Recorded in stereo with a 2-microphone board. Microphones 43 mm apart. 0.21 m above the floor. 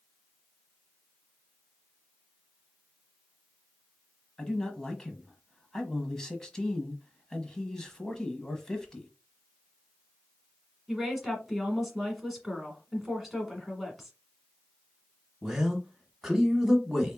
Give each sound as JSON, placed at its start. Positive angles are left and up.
{"t": 4.4, "sound": "a man speaking", "side_deg": 10, "distance_m": 1.1}
{"t": 10.9, "sound": "a woman speaking", "side_deg": 0, "distance_m": 1.6}
{"t": 15.4, "sound": "a man speaking", "side_deg": -10, "distance_m": 1.2}